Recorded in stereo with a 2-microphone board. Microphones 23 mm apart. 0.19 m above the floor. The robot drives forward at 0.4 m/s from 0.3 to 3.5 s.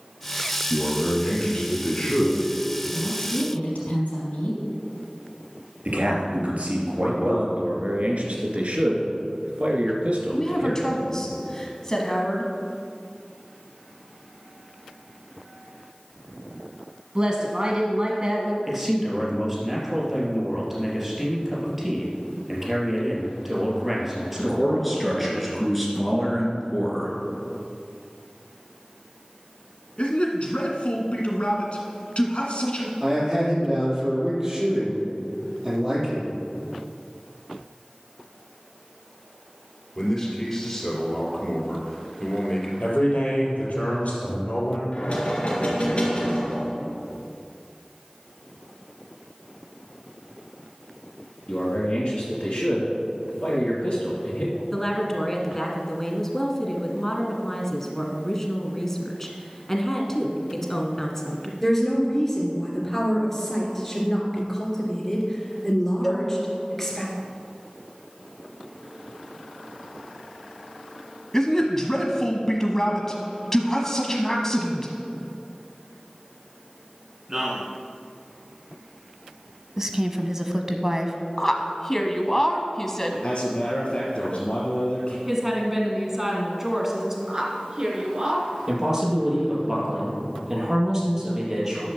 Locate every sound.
0.7 s a man speaking: 30° left (ahead or behind), 2.5 m; by 2.5 s 40° left (ahead or behind), 2 m
2.9 s a woman speaking: 70° left (ahead or behind), 4.5 m
5.8 s a man speaking: 70° right (ahead or behind), 3 m
7.6 s a man speaking: 60° right (ahead or behind), 2 m
10.3 s a woman speaking: 25° left (ahead or behind), 1.3 m
17.1 s a woman speaking: 35° right (ahead or behind), 1.3 m
18.7 s a man speaking: 10° right (ahead or behind), 3.5 m
24.4 s a man speaking: centre (ahead or behind), 3 m
30.0 s a man speaking: 50° left (ahead or behind), 1.9 m
33.0 s a man speaking: 25° right (ahead or behind), 4.5 m
40.0 s a man speaking: 25° left (ahead or behind), 3 m
42.8 s a man speaking: 70° left (ahead or behind), 4 m
44.9 s knocking: 50° left (ahead or behind), 3 m
51.5 s a man speaking: 50° left (ahead or behind), 2.5 m
54.7 s a woman speaking: 15° left (ahead or behind), 1.7 m
61.6 s a woman speaking: 10° left (ahead or behind), 3 m
66.0 s a cowbell: centre (ahead or behind), 0.7 m
71.3 s a man speaking: 20° left (ahead or behind), 1.0 m
77.3 s a man speaking: 20° right (ahead or behind), 2.0 m
79.8 s a woman speaking: 20° right (ahead or behind), 1.0 m
81.4 s a woman speaking: 20° left (ahead or behind), 1.0 m
83.2 s a man speaking: 45° left (ahead or behind), 2.5 m
85.3 s a woman speaking: 10° right (ahead or behind), 2 m
87.3 s a woman speaking: 35° right (ahead or behind), 3 m
88.7 s a man speaking: 20° right (ahead or behind), 4 m